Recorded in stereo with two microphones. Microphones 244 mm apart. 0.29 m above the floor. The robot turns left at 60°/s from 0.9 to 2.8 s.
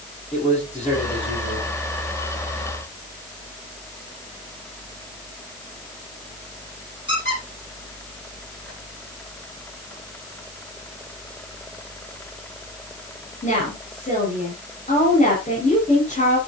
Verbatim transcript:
It was deserted as usual. Now, Sylvia, own up that you think Charles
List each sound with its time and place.
0.3 s a man speaking: 150° left, 8.5 m; by 1.7 s 105° left, 8.5 m
7.1 s a squeak: 50° left (ahead or behind), 8.5 m
13.4 s a woman speaking: 30° left (ahead or behind), 6 m